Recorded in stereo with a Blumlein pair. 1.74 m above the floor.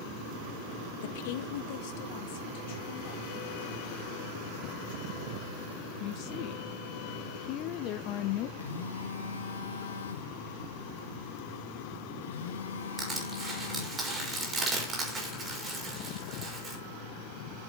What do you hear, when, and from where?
1.0 s a woman speaking: 55° left, 0.6 m; by 3.3 s 45° left, 4 m
6.0 s a woman speaking: 40° left, 0.9 m
8.6 s a phone buzzing: 65° left, 1.9 m
13.0 s crushing: 15° right, 5 m